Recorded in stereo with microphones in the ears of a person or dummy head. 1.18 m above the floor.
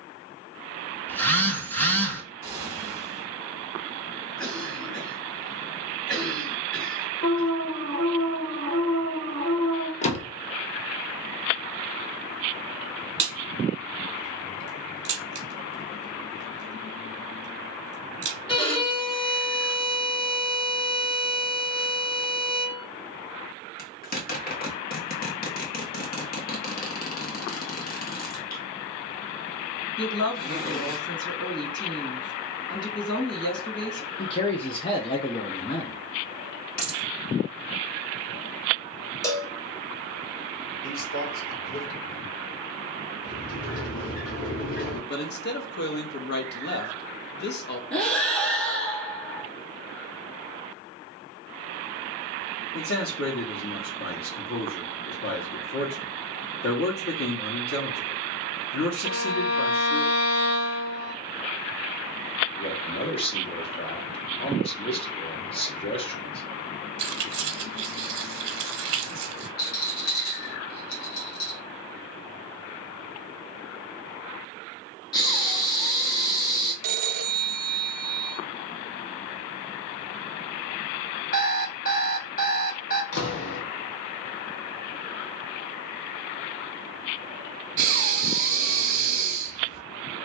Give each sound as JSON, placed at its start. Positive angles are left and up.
{"t": 1.1, "sound": "a phone buzzing", "side_deg": 10, "distance_m": 0.5}
{"t": 2.4, "sound": "an explosion", "side_deg": -15, "distance_m": 0.7}
{"t": 4.4, "sound": "a cough", "side_deg": 30, "distance_m": 2.0}
{"t": 7.2, "sound": "an alarm", "side_deg": 45, "distance_m": 1.6}
{"t": 10.0, "sound": "a door slam", "side_deg": 45, "distance_m": 0.5}
{"t": 13.2, "sound": "a crack", "side_deg": -55, "distance_m": 1.0}
{"t": 18.5, "sound": "a violin", "side_deg": 35, "distance_m": 1.7}
{"t": 23.8, "sound": "a zipper", "side_deg": 55, "distance_m": 1.0}
{"t": 30.0, "sound": "a woman speaking", "side_deg": 30, "distance_m": 2.0}
{"t": 34.2, "sound": "a man speaking", "side_deg": 20, "distance_m": 0.6}
{"t": 36.8, "sound": "a dropped coin", "side_deg": 55, "distance_m": 1.9}
{"t": 39.2, "sound": "a cowbell", "side_deg": 25, "distance_m": 0.9}
{"t": 40.8, "sound": "a man speaking", "side_deg": 80, "distance_m": 1.3}
{"t": 43.2, "sound": "a sliding door", "side_deg": 30, "distance_m": 0.8}
{"t": 45.1, "sound": "a man speaking", "side_deg": 70, "distance_m": 0.9}
{"t": 47.9, "sound": "breathing", "side_deg": 5, "distance_m": 0.8}
{"t": 52.7, "sound": "a man speaking", "side_deg": 55, "distance_m": 0.8}
{"t": 59.0, "sound": "a violin", "side_deg": 50, "distance_m": 0.5}
{"t": 62.6, "sound": "a man speaking", "side_deg": 35, "distance_m": 1.0}
{"t": 67.0, "sound": "keys jangling", "side_deg": -70, "distance_m": 0.9}
{"t": 69.6, "sound": "a rattle", "side_deg": 60, "distance_m": 1.1}
{"t": 75.1, "sound": "breathing", "side_deg": 30, "distance_m": 0.9}
{"t": 76.8, "sound": "a phone ringing", "side_deg": -45, "distance_m": 0.6}
{"t": 81.3, "sound": "an alarm clock", "side_deg": 65, "distance_m": 1.8}
{"t": 83.1, "sound": "a door slam", "side_deg": 70, "distance_m": 0.7}
{"t": 87.8, "sound": "breathing", "side_deg": -50, "distance_m": 0.6}